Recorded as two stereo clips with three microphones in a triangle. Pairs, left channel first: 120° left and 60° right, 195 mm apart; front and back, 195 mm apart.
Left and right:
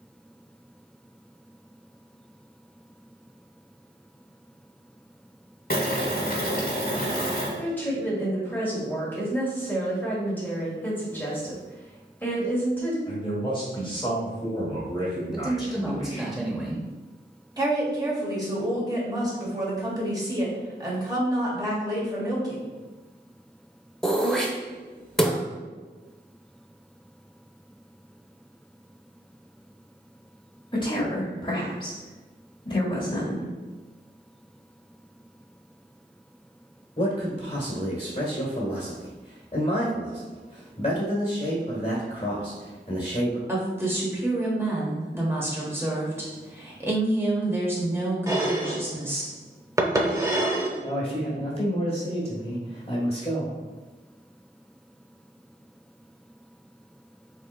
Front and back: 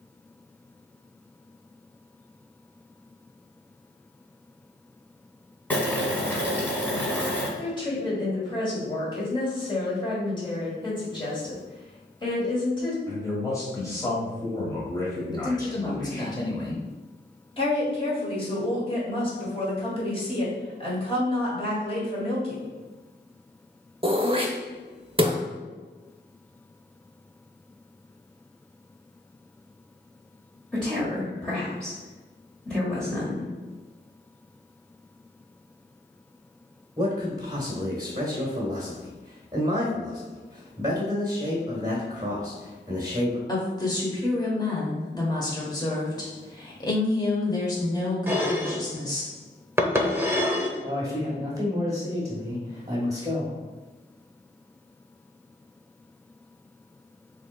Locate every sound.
5.7 s boiling: 80° left, 1.2 m
7.6 s a woman speaking: 45° left, 1.7 m
13.1 s a man speaking: 65° left, 1.4 m
15.3 s a man speaking: 25° left, 0.9 m
17.6 s a woman speaking: 10° right, 1.4 m
24.0 s throat clearing: 155° right, 0.7 m
30.7 s a woman speaking: 80° left, 1.3 m
37.0 s a man speaking: 120° left, 1.4 m
43.5 s a woman speaking: 5° right, 1.0 m
48.3 s dishes clattering: 115° right, 0.8 m
50.8 s a man speaking: 125° left, 1.3 m